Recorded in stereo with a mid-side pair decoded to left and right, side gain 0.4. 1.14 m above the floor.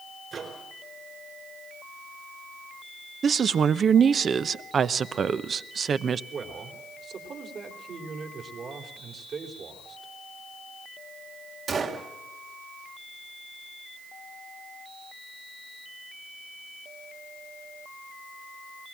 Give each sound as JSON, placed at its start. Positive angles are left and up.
{"t": 0.3, "sound": "a microwave", "azimuth_deg": -55, "distance_m": 4.5}
{"t": 3.2, "sound": "a woman speaking", "azimuth_deg": -55, "distance_m": 0.8}
{"t": 6.3, "sound": "a man speaking", "azimuth_deg": -60, "distance_m": 3.5}
{"t": 11.7, "sound": "a gunshot", "azimuth_deg": -55, "distance_m": 2.5}